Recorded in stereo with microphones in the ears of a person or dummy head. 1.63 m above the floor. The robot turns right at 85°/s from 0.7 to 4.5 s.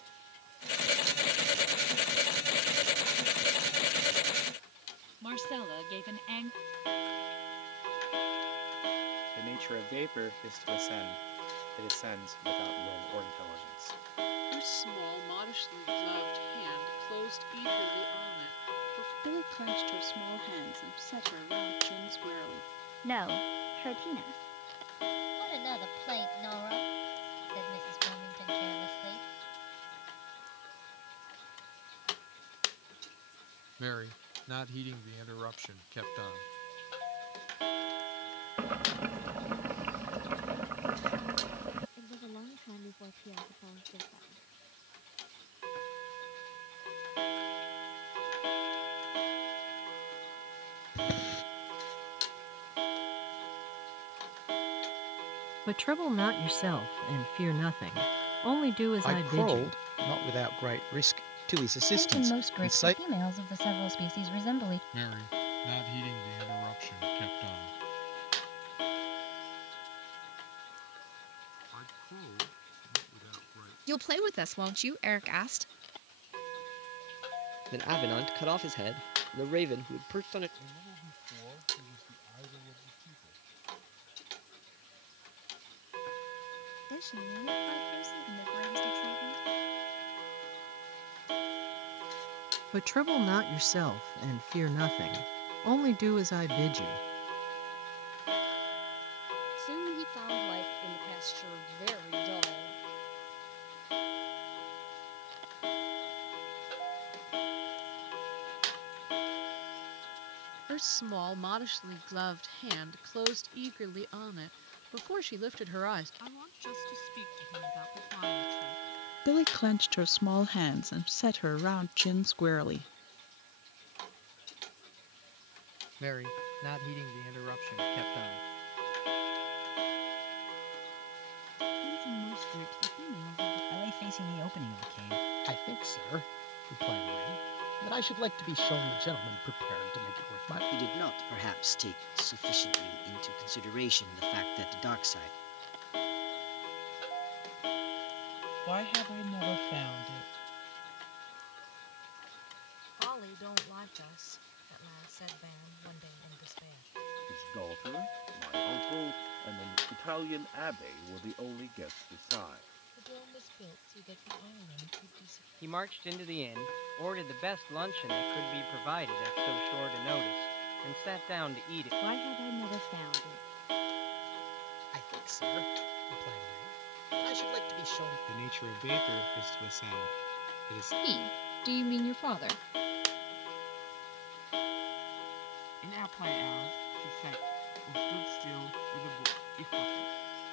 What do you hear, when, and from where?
5.2 s a woman speaking: 35° right (ahead or behind)
9.4 s a man speaking: 35° right (ahead or behind)
14.5 s a woman speaking: 70° left (ahead or behind)
19.2 s a woman speaking: 70° right (ahead or behind)
23.0 s a woman speaking: 10° right (ahead or behind)
25.4 s a woman speaking: 20° left (ahead or behind)
33.8 s a man speaking: 85° right
38.6 s boiling: 10° right (ahead or behind)
42.0 s a woman speaking: 35° left (ahead or behind)
51.0 s a drawer: 75° left (ahead or behind)
55.7 s a woman speaking: 5° right (ahead or behind)
59.0 s a man speaking: 15° right (ahead or behind)
61.9 s a woman speaking: 20° left (ahead or behind)
64.9 s a man speaking: 50° left (ahead or behind)
71.7 s a man speaking: 80° left
73.9 s a woman speaking: 55° right (ahead or behind)
77.7 s a man speaking: 40° right (ahead or behind)
80.6 s a man speaking: 20° right (ahead or behind)
86.9 s a woman speaking: 70° left (ahead or behind)
92.7 s a woman speaking: 60° right (ahead or behind)
99.6 s a woman speaking: 20° right (ahead or behind)
110.7 s a woman speaking: 65° right (ahead or behind)
116.2 s a woman speaking: 70° left (ahead or behind)
119.2 s a woman speaking: 75° left (ahead or behind)
126.0 s a man speaking: 50° right (ahead or behind)
131.8 s a woman speaking: 30° left (ahead or behind)
133.7 s a man speaking: 45° right (ahead or behind)
135.5 s a man speaking: 20° left (ahead or behind)
140.7 s a man speaking: 80° left
148.7 s a woman speaking: 35° left (ahead or behind)
153.0 s a woman speaking: 70° left (ahead or behind)
157.3 s a man speaking: 15° right (ahead or behind)
163.0 s a woman speaking: 35° left (ahead or behind)
165.6 s a man speaking: 10° right (ahead or behind)
172.0 s a woman speaking: 35° left (ahead or behind)
174.9 s a man speaking: 55° right (ahead or behind)
178.3 s a man speaking: 40° left (ahead or behind)
181.0 s a woman speaking: 30° left (ahead or behind)
185.8 s a woman speaking: 35° left (ahead or behind)